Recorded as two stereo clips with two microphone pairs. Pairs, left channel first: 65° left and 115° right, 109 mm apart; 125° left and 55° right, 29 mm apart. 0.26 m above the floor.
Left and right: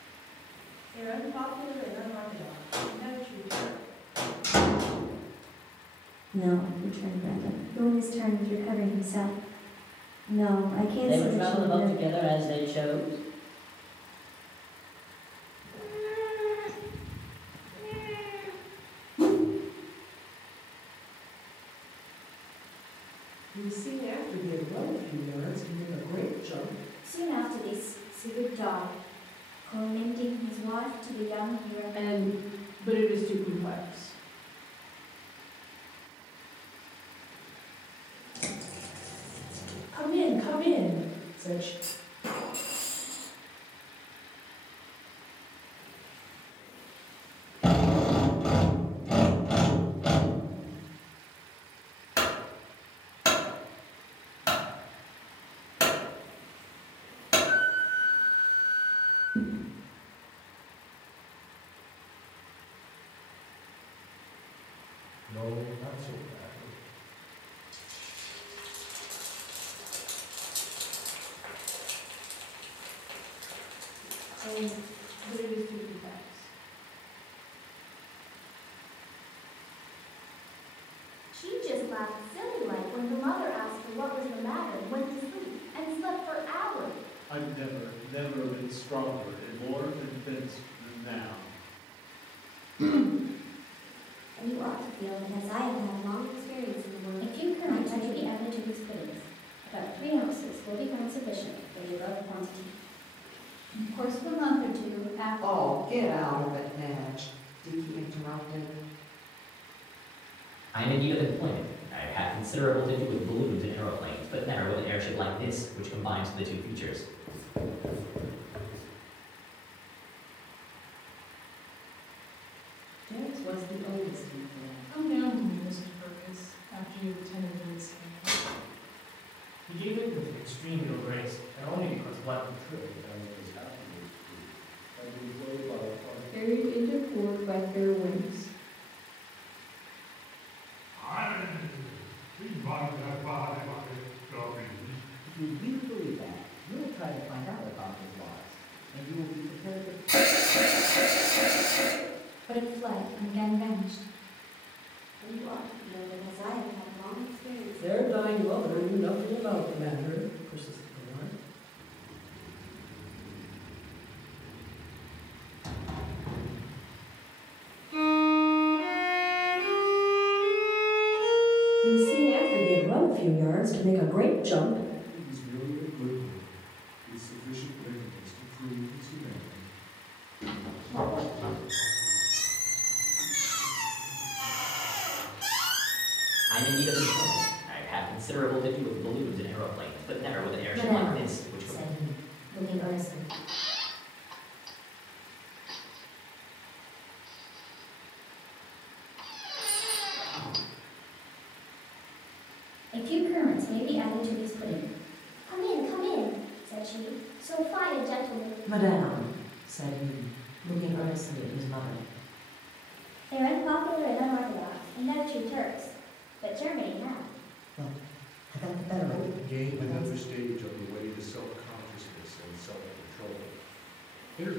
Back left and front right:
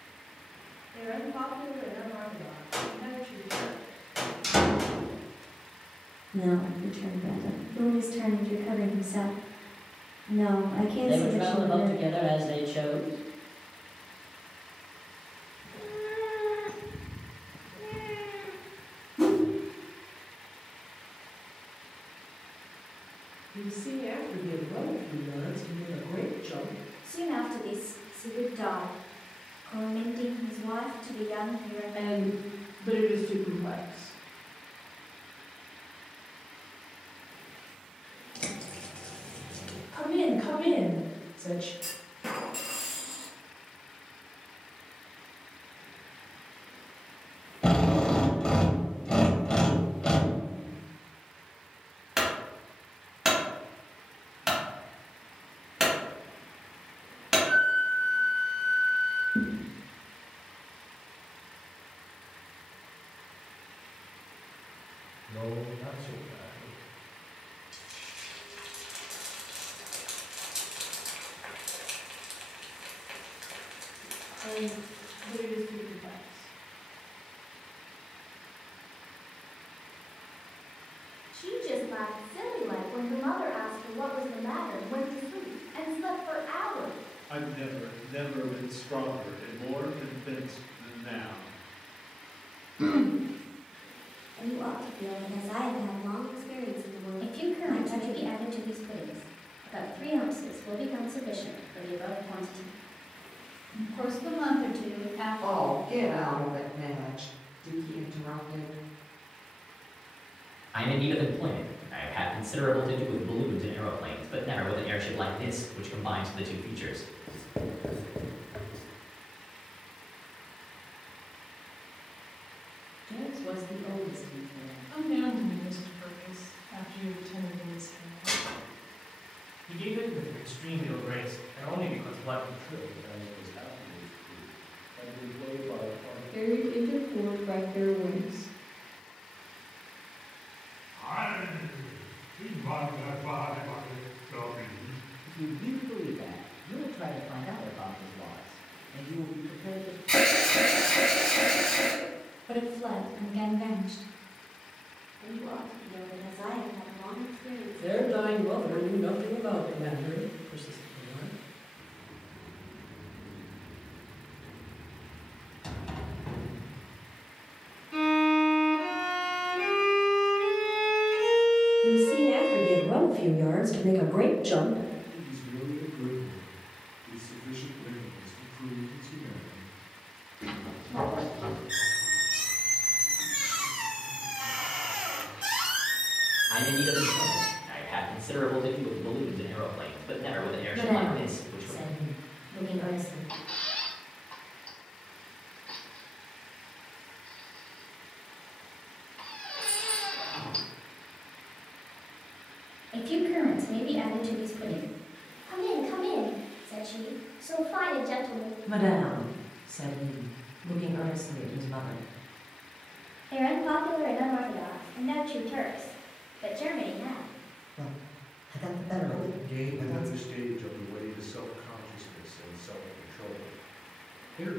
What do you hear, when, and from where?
0.9 s a woman speaking: 40° right, 1.8 m
2.7 s a gunshot: 140° right, 0.7 m
4.4 s a door slam: 40° left, 0.9 m
6.3 s a woman speaking: 65° right, 1.1 m
11.0 s a man speaking: 25° left, 1.3 m
15.6 s a cat meowing: 160° left, 0.5 m
19.2 s a whoosh: 45° left, 1.2 m
23.5 s a woman speaking: 110° left, 1.3 m
27.0 s a woman speaking: 80° left, 2.0 m
31.9 s a woman speaking: 140° left, 2 m
38.4 s a bird: 125° left, 0.7 m
39.9 s a woman speaking: 130° left, 1.7 m
41.8 s a clunk: 30° left, 1.0 m
47.6 s a drill: 140° left, 0.5 m
52.2 s a clunk: 15° left, 1.3 m
57.5 s a flute: 60° left, 1.1 m
59.4 s a thud: straight ahead, 0.9 m
65.3 s a man speaking: 130° left, 1.9 m
67.7 s frying: 120° right, 1.0 m
74.4 s a woman speaking: 145° right, 1.3 m
81.3 s a woman speaking: 140° left, 1.2 m
87.3 s a man speaking: 50° left, 1.3 m
92.8 s throat clearing: 110° right, 0.6 m
94.4 s a woman speaking: 55° right, 1.3 m
97.2 s a woman speaking: 65° left, 1.3 m
103.7 s a woman speaking: 80° left, 1.1 m
105.4 s a woman speaking: 35° right, 1.6 m
110.7 s a man speaking: 30° left, 1.6 m
117.3 s writing: 170° left, 0.6 m
123.1 s a woman speaking: 40° left, 1.2 m
124.9 s a woman speaking: 90° left, 1.4 m
128.2 s dishes clattering: 170° left, 0.8 m
129.7 s a man speaking: 90° left, 1.3 m
132.5 s a man speaking: 50° left, 1.4 m
136.3 s a woman speaking: 70° right, 1.1 m
141.0 s singing: 175° left, 2.0 m
145.3 s a man speaking: 120° left, 0.9 m
150.1 s an alarm: 80° left, 0.9 m
152.5 s a woman speaking: 175° left, 1.1 m
155.2 s a woman speaking: 150° left, 1.5 m
157.8 s a woman speaking: 155° right, 1.0 m
161.8 s a sliding door: 170° right, 0.6 m
167.9 s a violin: 145° right, 1.2 m
171.8 s a woman speaking: 140° right, 1.4 m
175.1 s a man speaking: 90° left, 2.0 m
180.4 s a squeak: 20° right, 1.5 m
186.5 s a man speaking: 150° left, 1.7 m
190.7 s a woman speaking: 95° right, 1.5 m
193.3 s a squeak: 155° left, 0.5 m
199.6 s keys jangling: 130° left, 0.8 m
202.9 s a woman speaking: 130° right, 1.8 m
205.5 s a woman speaking: 60° left, 1.7 m
208.7 s a woman speaking: 100° left, 1.2 m
213.3 s a woman speaking: 80° left, 1.5 m
217.8 s a man speaking: 130° right, 0.9 m
219.1 s a man speaking: 145° left, 1.1 m